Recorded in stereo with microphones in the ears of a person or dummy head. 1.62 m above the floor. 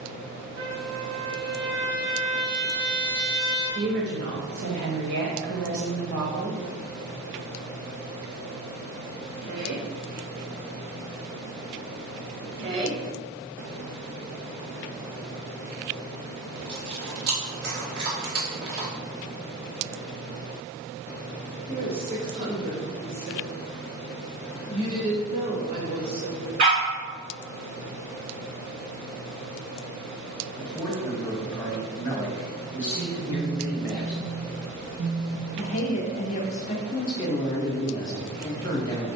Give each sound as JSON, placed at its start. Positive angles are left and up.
{"t": 0.6, "sound": "a trumpet", "side_deg": -20, "distance_m": 0.6}
{"t": 3.7, "sound": "a woman speaking", "side_deg": -65, "distance_m": 1.1}
{"t": 9.4, "sound": "a woman speaking", "side_deg": -60, "distance_m": 0.9}
{"t": 12.6, "sound": "a woman speaking", "side_deg": -35, "distance_m": 1.0}
{"t": 16.6, "sound": "chewing", "side_deg": -60, "distance_m": 1.4}
{"t": 21.7, "sound": "a woman speaking", "side_deg": -40, "distance_m": 0.9}
{"t": 26.6, "sound": "a dog barking", "side_deg": -25, "distance_m": 1.1}
{"t": 30.6, "sound": "a man speaking", "side_deg": 5, "distance_m": 1.2}
{"t": 33.1, "sound": "a phone buzzing", "side_deg": -65, "distance_m": 0.6}
{"t": 35.6, "sound": "a woman speaking", "side_deg": 40, "distance_m": 0.6}
{"t": 36.9, "sound": "a man speaking", "side_deg": 25, "distance_m": 1.0}